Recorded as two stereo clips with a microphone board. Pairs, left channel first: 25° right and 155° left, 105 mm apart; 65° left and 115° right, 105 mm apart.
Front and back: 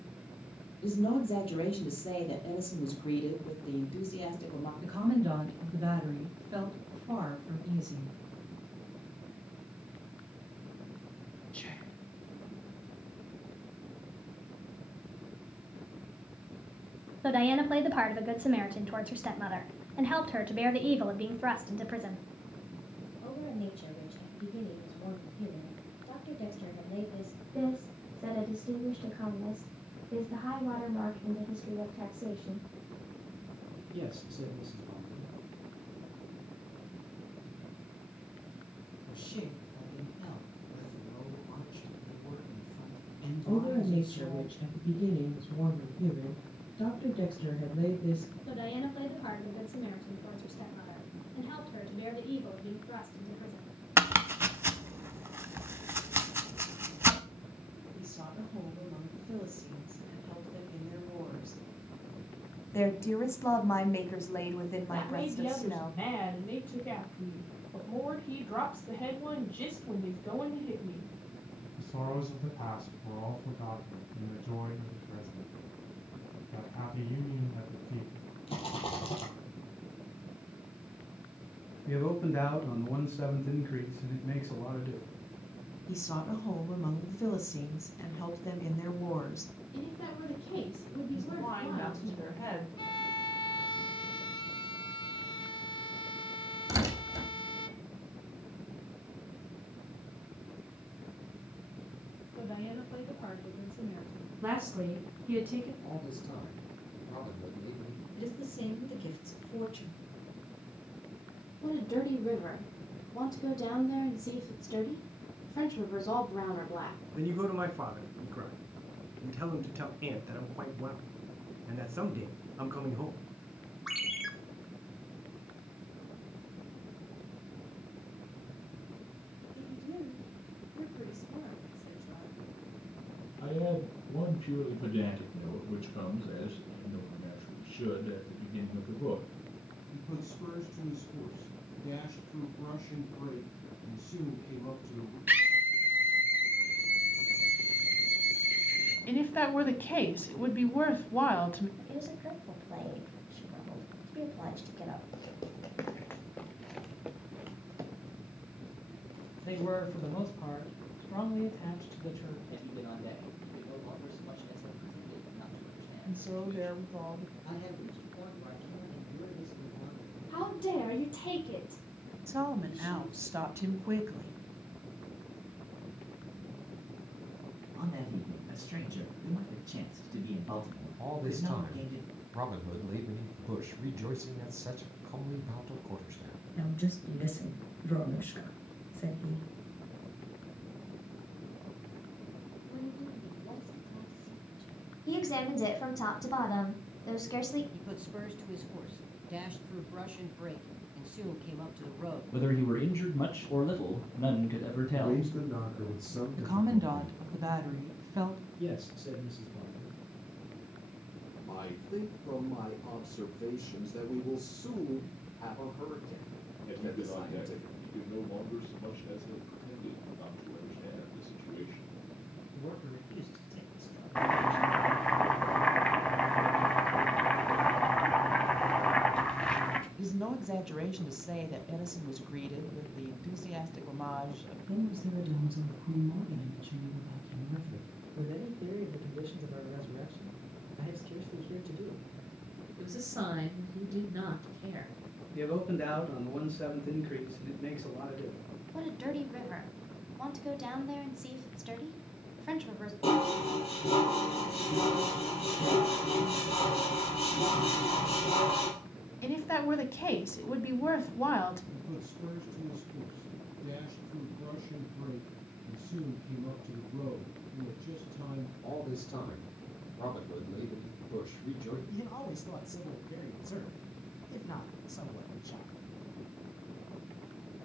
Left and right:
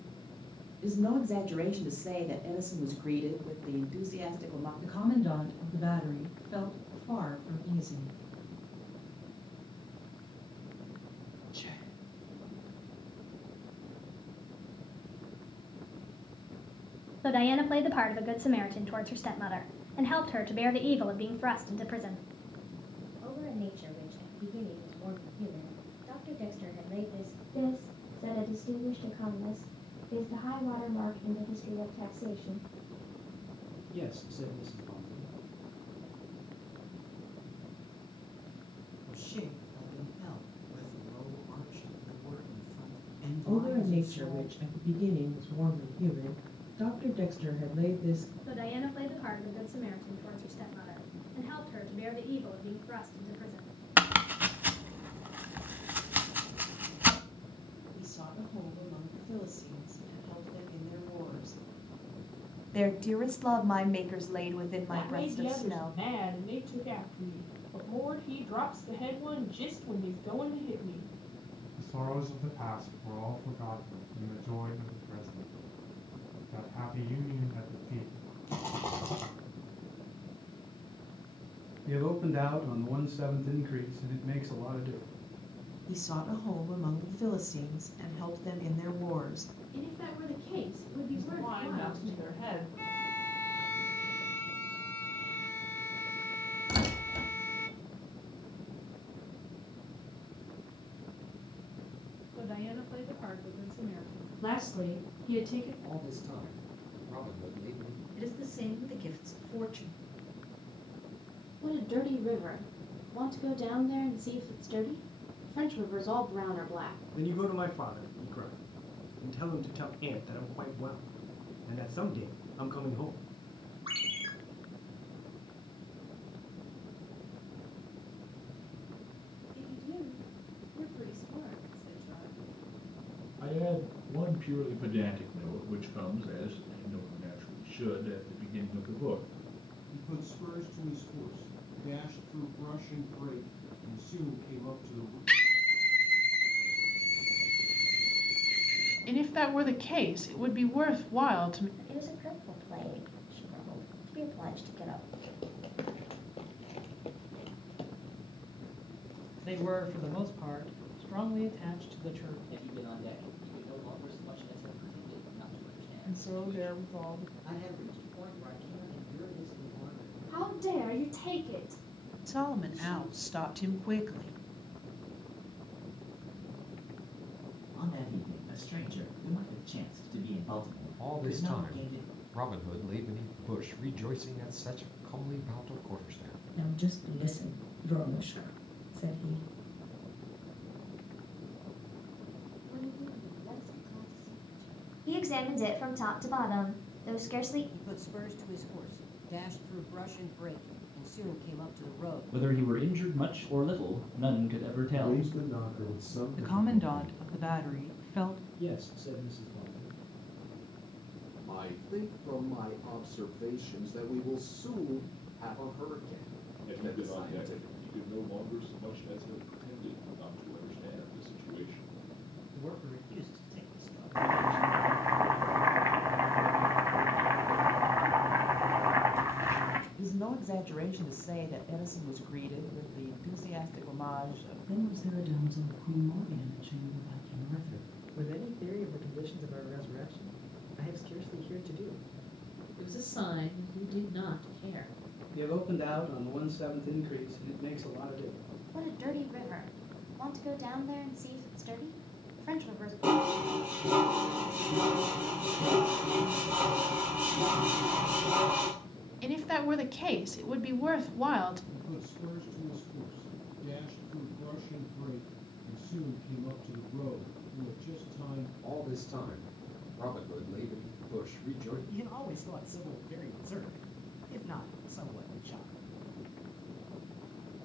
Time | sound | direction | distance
0.8 | a woman speaking | 40° right | 3 m
4.8 | a woman speaking | 110° left | 3.5 m
11.5 | whispering | 50° left | 1.7 m
17.2 | a woman speaking | 110° left | 1.0 m
23.2 | a woman speaking | 40° right | 4 m
27.5 | a woman speaking | 80° left | 3 m
33.9 | a man speaking | 140° left | 1.6 m
39.1 | a man speaking | 5° left | 1.9 m
43.5 | a woman speaking | 50° right | 3.5 m
48.5 | a woman speaking | 5° left | 3 m
54.0 | chopping | 165° right | 0.6 m
58.0 | a woman speaking | 90° left | 4.5 m
62.7 | a woman speaking | straight ahead | 1.2 m
64.9 | a woman speaking | 50° left | 5.5 m
71.8 | a man speaking | 5° left | 5.5 m
78.5 | a rattle | straight ahead | 2.5 m
81.9 | a man speaking | 60° right | 1.5 m
85.9 | a woman speaking | 25° left | 1.7 m
89.7 | a woman speaking | straight ahead | 3 m
91.1 | a woman speaking | 35° left | 5 m
92.8 | a violin | 5° left | 0.7 m
96.7 | tearing paper | 150° right | 3 m
102.4 | a woman speaking | 10° left | 4 m
104.4 | a woman speaking | 90° left | 2 m
105.8 | a man speaking | 50° right | 3.5 m
108.2 | a woman speaking | 10° right | 3.5 m
111.6 | a woman speaking | 30° left | 6 m
117.1 | a man speaking | 95° left | 1.7 m
123.9 | a ringtone | 120° right | 1.6 m
129.6 | a woman speaking | 30° left | 6 m
133.4 | a man speaking | 35° right | 5 m
139.9 | a man speaking | 20° left | 1.6 m
145.3 | a scream | 130° left | 1.0 m
149.1 | a woman speaking | 5° left | 1.1 m
151.8 | a woman speaking | 165° right | 1.5 m
155.1 | footsteps | 25° left | 1.3 m
159.4 | a man speaking | 25° right | 1.2 m
162.5 | a man speaking | 30° left | 6 m
166.1 | a woman speaking | 110° left | 1.2 m
167.4 | a man speaking | 35° right | 4.5 m
170.3 | a woman speaking | 15° left | 5 m
172.3 | a woman speaking | 160° left | 1.1 m
177.8 | a man speaking | 105° left | 5 m
181.0 | a man speaking | straight behind | 1.1 m
186.6 | a woman speaking | 45° left | 3.5 m
192.7 | a woman speaking | 15° left | 5 m
195.1 | a woman speaking | 10° left | 2 m
197.7 | a man speaking | 95° left | 1.2 m
202.3 | a man speaking | 65° right | 1.4 m
204.9 | a man speaking | 60° left | 2.5 m
206.4 | a woman speaking | 135° left | 1.1 m
208.6 | a man speaking | 70° left | 3 m
211.5 | a man speaking | 30° left | 6 m
216.7 | a man speaking | 35° left | 6 m
222.5 | a man speaking | 40° right | 4.5 m
224.2 | chopping | 90° right | 1.3 m
230.0 | a woman speaking | 80° left | 1.1 m
234.7 | a woman speaking | 175° left | 3 m
238.2 | a man speaking | 170° left | 2.5 m
242.8 | a woman speaking | 100° left | 3 m
245.3 | a man speaking | 55° left | 4.5 m
248.7 | a woman speaking | 125° right | 1.7 m
253.0 | dishes clattering | 35° right | 4.5 m
259.2 | a woman speaking | 25° right | 1.2 m
261.7 | a man speaking | 110° left | 4.5 m
268.6 | a man speaking | 15° left | 5 m
271.9 | a man speaking | 5° left | 1.5 m